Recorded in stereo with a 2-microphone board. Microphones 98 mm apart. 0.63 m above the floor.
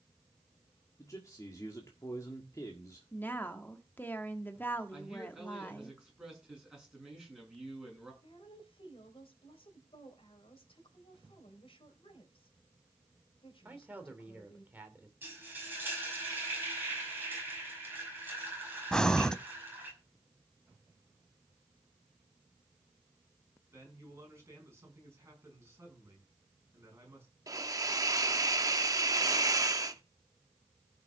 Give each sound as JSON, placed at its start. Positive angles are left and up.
{"t": 1.0, "sound": "a man speaking", "side_deg": 35, "distance_m": 1.6}
{"t": 3.1, "sound": "a woman speaking", "side_deg": 20, "distance_m": 1.4}
{"t": 4.9, "sound": "a man speaking", "side_deg": -5, "distance_m": 6.5}
{"t": 8.2, "sound": "a woman speaking", "side_deg": 70, "distance_m": 3.5}
{"t": 13.7, "sound": "a man speaking", "side_deg": -15, "distance_m": 2.5}
{"t": 15.2, "sound": "frying", "side_deg": -20, "distance_m": 5.5}
{"t": 18.9, "sound": "breathing", "side_deg": 5, "distance_m": 0.6}
{"t": 23.7, "sound": "a man speaking", "side_deg": -25, "distance_m": 5.5}
{"t": 27.5, "sound": "a hiss", "side_deg": -35, "distance_m": 0.8}